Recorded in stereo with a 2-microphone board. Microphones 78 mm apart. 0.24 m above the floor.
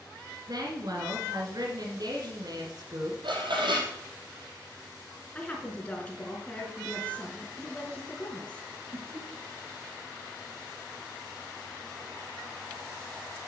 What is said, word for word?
Sangwell has written engagingly in Scoop. I happened to dodge a ball fired from the outside and it went into the glass.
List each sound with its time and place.
0.5 s a woman speaking: 55° right (ahead or behind), 3 m
3.2 s dishes clattering: 80° right, 4.5 m
5.3 s a woman speaking: 15° left (ahead or behind), 3.5 m
8.9 s laughter: 45° right (ahead or behind), 2.5 m